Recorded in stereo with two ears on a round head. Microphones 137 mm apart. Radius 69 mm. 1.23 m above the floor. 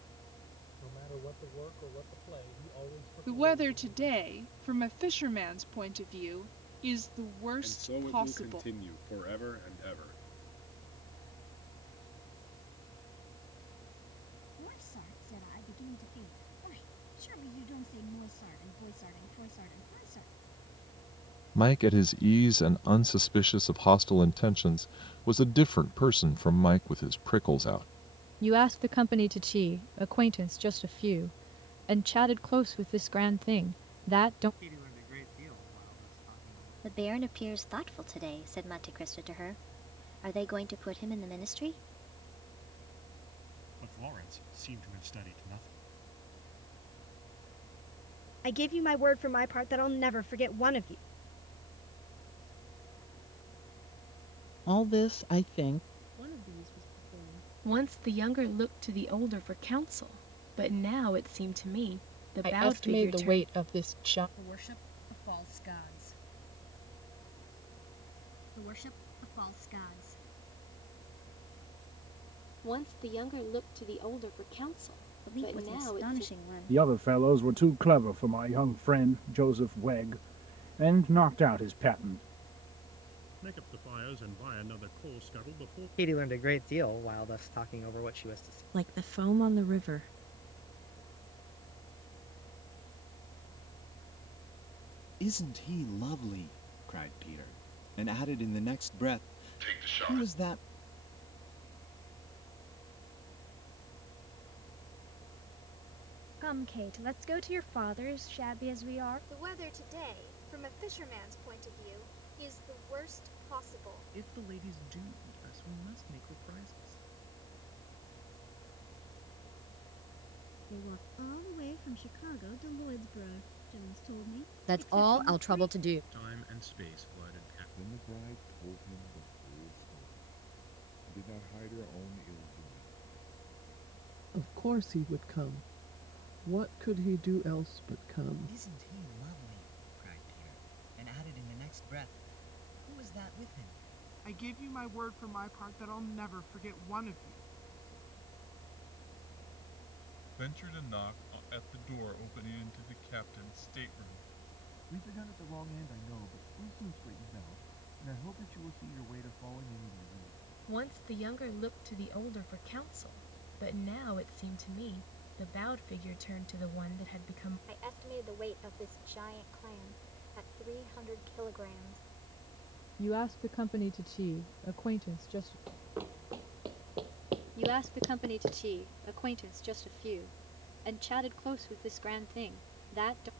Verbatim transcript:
No matter what the work or what the play, he always took the weather today, from a fisherman's point of view, is the worst possible. And so it possible. will continue forever and ever. Moissart, said I, beginning to think. Why, surely you don't say Moissart and Boissart and Croissart and Froissart. Mike, at his ease and unsuspicious of hostile intentions, was a different person from Mike with his prickles out. You asked the company to tea, acquaintance just a few, and chatted close with this grand thing. That don't... The Baron appears thoughtful today, said Monte Cristo to her. Are they going to put him in the ministry? But Florence seemed to have studied nothing. I give you my word for my part that I'll never forget one of you. All this, I think, one of these was performed. Once the younger looked to the older for counsel, but now it seemed to me the I bowed figure the weight of this child. The worship of false gods. The worship of false gods. Once the younger looked to the older for counsel, but was now an astonishing one. The other fellows were too clever for my young friend, Joseph Wegg, and knocked out his patent. Make up the fires and buy another coal scuttle before... Katie learned a great deal while thus talking over what she was to say. Like the foam on the river. Isn't he lovely? Cried Peter, and added in the next breath, Take the shot. Who is that? Come, Kate, let's go to your father's, shabby as we are. The weather today, from a fisherman's point of view, is the worst possible. If the ladies do eat us, we must make reprisals. They walked all the way from Chicago to Lloydsboro, Jones told me. That's all I'll trouble to do. Time and space glided past. Then the bride told him the whole story. She did not hide her own ill doing. Of course he would come. What could he do else but come? Isn't he lovely? Cried Peter, and added in the next breath, Who is that with him? I give you my word for my part that I'll never forget one of you. Ventured a knock at the door opening into the captain's stateroom. We've begun at the wrong end, I know, but we'll soon straighten it out, and I hope that you will see your way to falling in with you. Once the younger looked to the older for counsel, but now it seemed to me the bowed figure turned to the one that had become... I estimated the weight of this giant clam at three hundred kilograms. You asked the company to tea, acquaintance just... You asked the company to tea, acquaintance just a few, and chatted close with this grand thing. That...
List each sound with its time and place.
0.8 s a man speaking: 35° left (ahead or behind)
3.3 s a woman speaking: 40° right (ahead or behind)
7.6 s a man speaking: 80° left
14.6 s a woman speaking: 55° left (ahead or behind)
21.6 s a man speaking: 30° left (ahead or behind)
28.4 s a woman speaking: 35° right (ahead or behind)
34.6 s a man speaking: 75° right (ahead or behind)
36.8 s a woman speaking: 5° right (ahead or behind)
43.8 s a man speaking: 55° right (ahead or behind)
48.4 s a woman speaking: 50° left (ahead or behind)
54.7 s a woman speaking: 35° left (ahead or behind)
56.2 s a woman speaking: 55° right (ahead or behind)
57.6 s a woman speaking: 70° right (ahead or behind)
62.4 s a woman speaking: 35° right (ahead or behind)
64.4 s a woman speaking: 65° left (ahead or behind)
68.6 s a woman speaking: 75° left (ahead or behind)
72.6 s a woman speaking: 35° left (ahead or behind)
75.3 s a woman speaking: 60° left (ahead or behind)
76.7 s a man speaking: 40° right (ahead or behind)
83.4 s a man speaking: 40° right (ahead or behind)
86.0 s a man speaking: 60° left (ahead or behind)
88.7 s a woman speaking: 85° right
95.2 s a man speaking: 40° left (ahead or behind)
99.6 s a man speaking: 80° right
106.4 s a woman speaking: 65° right (ahead or behind)
109.3 s a woman speaking: 20° right (ahead or behind)
114.1 s a woman speaking: 55° right (ahead or behind)
120.7 s a woman speaking: 50° left (ahead or behind)
124.7 s a woman speaking: 75° right (ahead or behind)
126.1 s a man speaking: 75° right (ahead or behind)
127.8 s a man speaking: 20° left (ahead or behind)
134.3 s a woman speaking: 65° right (ahead or behind)
138.5 s a man speaking: 70° right (ahead or behind)
144.2 s a woman speaking: 5° left (ahead or behind)
150.4 s a man speaking: 85° left
154.9 s a man speaking: 15° left (ahead or behind)
160.7 s a woman speaking: 90° left
167.7 s a woman speaking: 15° right (ahead or behind)
173.0 s a woman speaking: 25° left (ahead or behind)
175.7 s running footsteps: 5° right (ahead or behind); by 178.6 s 55° right (ahead or behind)
177.6 s a woman speaking: 45° right (ahead or behind)